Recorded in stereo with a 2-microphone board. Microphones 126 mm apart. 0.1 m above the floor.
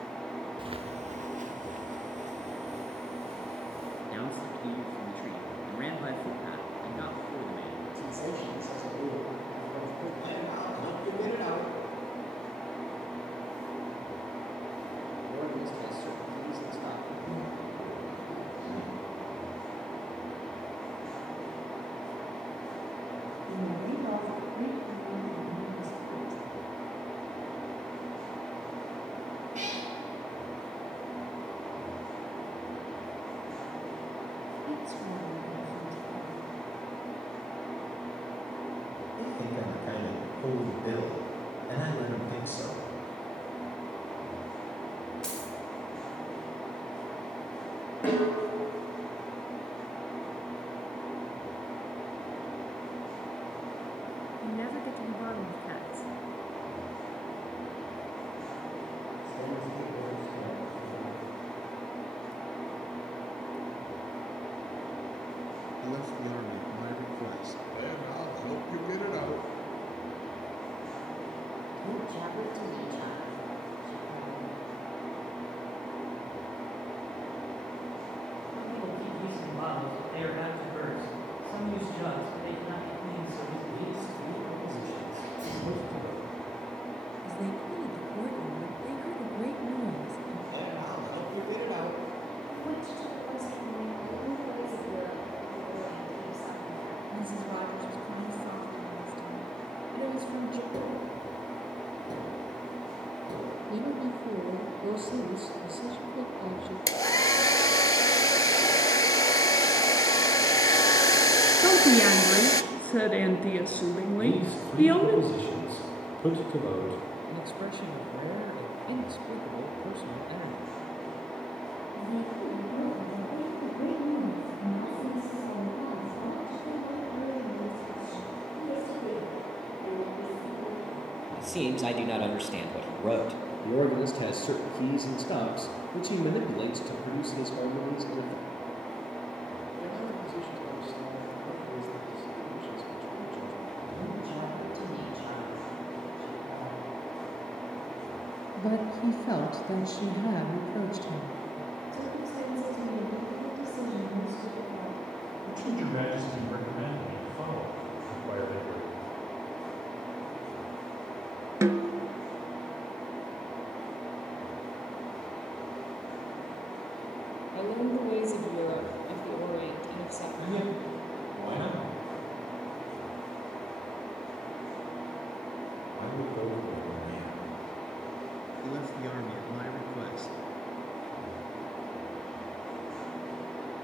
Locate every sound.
0.6 s footsteps: 40° right (ahead or behind), 1.1 m; by 4.0 s 50° right (ahead or behind), 3.5 m
4.1 s a man speaking: 10° left (ahead or behind), 1.4 m
8.0 s a man speaking: 50° right (ahead or behind), 5 m
10.2 s a man speaking: 70° left (ahead or behind), 5 m
15.3 s a man speaking: 35° right (ahead or behind), 4 m
17.1 s a man speaking: 30° left (ahead or behind), 5.5 m
23.5 s a woman speaking: 65° right (ahead or behind), 5.5 m
29.5 s a cat meowing: 75° right (ahead or behind), 6.5 m
34.7 s a woman speaking: 65° right (ahead or behind), 3 m
39.2 s a man speaking: 15° left (ahead or behind), 4 m
45.2 s a dropped coin: 5° left (ahead or behind), 6 m
48.0 s a snare drum: 15° left (ahead or behind), 7 m
54.4 s a woman speaking: 20° left (ahead or behind), 1.1 m
59.2 s a man speaking: 55° left (ahead or behind), 5.5 m
65.8 s a man speaking: 30° right (ahead or behind), 1.2 m
67.7 s a man speaking: 30° left (ahead or behind), 1.7 m
71.8 s a woman speaking: 40° right (ahead or behind), 5 m
78.5 s a man speaking: 10° left (ahead or behind), 6.5 m
83.7 s a man speaking: 70° right (ahead or behind), 6 m
85.1 s a sneeze: 80° right, 7 m
87.2 s a woman speaking: centre (ahead or behind), 1.8 m
90.5 s a man speaking: 30° right (ahead or behind), 2.5 m
92.5 s a woman speaking: 5° left (ahead or behind), 7.5 m
94.0 s a woman speaking: 25° right (ahead or behind), 4 m
97.1 s a woman speaking: 40° right (ahead or behind), 2 m
100.7 s tapping: 35° right (ahead or behind), 1.9 m
103.7 s a woman speaking: 45° right (ahead or behind), 2.5 m
106.9 s a hair dryer: 30° left (ahead or behind), 0.5 m
111.6 s a woman speaking: 10° left (ahead or behind), 1.2 m
114.2 s a man speaking: 15° left (ahead or behind), 3.5 m
117.3 s a man speaking: 40° right (ahead or behind), 1.7 m
121.9 s a woman speaking: 60° left (ahead or behind), 7 m
126.5 s a woman speaking: 40° left (ahead or behind), 4 m
128.6 s a woman speaking: 50° left (ahead or behind), 5.5 m
131.3 s a man speaking: centre (ahead or behind), 2.0 m
133.7 s a man speaking: 45° left (ahead or behind), 2 m
139.8 s a man speaking: 5° right (ahead or behind), 3.5 m
143.9 s a woman speaking: 45° right (ahead or behind), 5.5 m
148.6 s a woman speaking: 30° left (ahead or behind), 1.7 m
151.9 s a woman speaking: 65° right (ahead or behind), 4 m
155.4 s a man speaking: 35° right (ahead or behind), 6.5 m
161.6 s a snare drum: 25° right (ahead or behind), 0.6 m
167.5 s a woman speaking: 60° left (ahead or behind), 2.5 m
170.4 s a man speaking: 40° right (ahead or behind), 5 m
176.0 s a man speaking: 70° left (ahead or behind), 6 m
178.6 s a man speaking: 5° left (ahead or behind), 1.7 m